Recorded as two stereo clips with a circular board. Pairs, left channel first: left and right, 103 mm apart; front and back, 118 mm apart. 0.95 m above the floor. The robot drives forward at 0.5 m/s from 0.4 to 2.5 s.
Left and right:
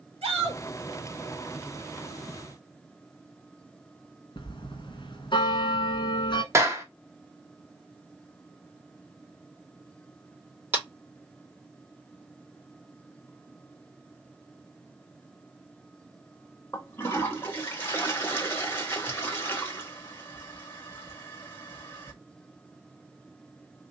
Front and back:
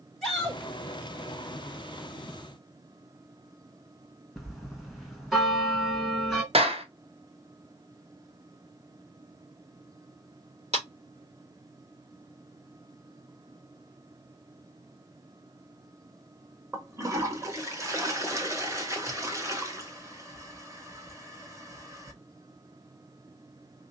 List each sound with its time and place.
0.2 s a shout: 95° right, 2 m
4.4 s a bell: 90° left, 0.8 m
6.5 s a clap: 150° right, 0.8 m
10.7 s a clap: 160° right, 2.5 m
16.7 s a toilet flushing: 140° left, 1.0 m